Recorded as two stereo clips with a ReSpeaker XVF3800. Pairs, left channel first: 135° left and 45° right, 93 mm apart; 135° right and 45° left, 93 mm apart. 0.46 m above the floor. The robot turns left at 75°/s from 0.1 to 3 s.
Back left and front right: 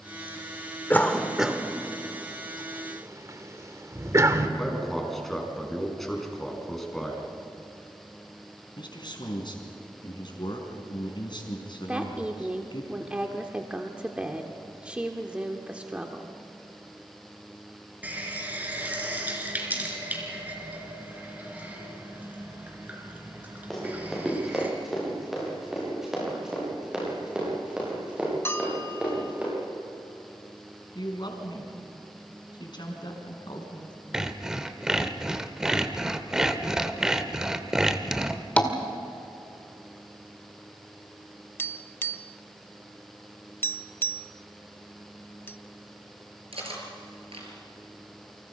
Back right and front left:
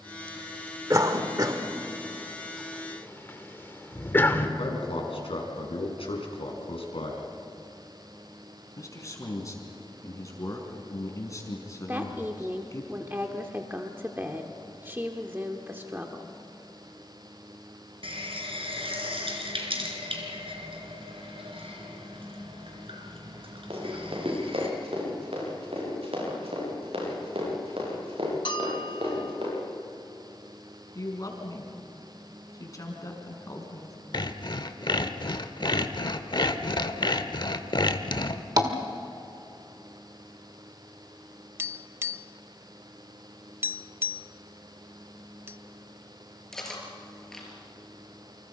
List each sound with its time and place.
0.9 s a cough: 75° left, 1.7 m; by 4.5 s 80° right, 1.7 m
4.6 s a man speaking: 140° right, 5 m
8.8 s a man speaking: 170° left, 4.5 m
11.9 s a woman speaking: 15° left, 1.4 m
18.0 s a running tap: 25° left, 3.5 m
23.7 s running footsteps: 50° left, 9.5 m; by 29.4 s 30° left, 14 m
28.4 s a bell: 165° right, 1.3 m
30.9 s a woman speaking: 170° left, 4.5 m
34.1 s sawing: 125° right, 1.1 m
38.6 s tapping: 65° left, 1.9 m
41.6 s tapping: 90° left, 0.7 m
46.5 s cutlery clinking: 50° right, 5 m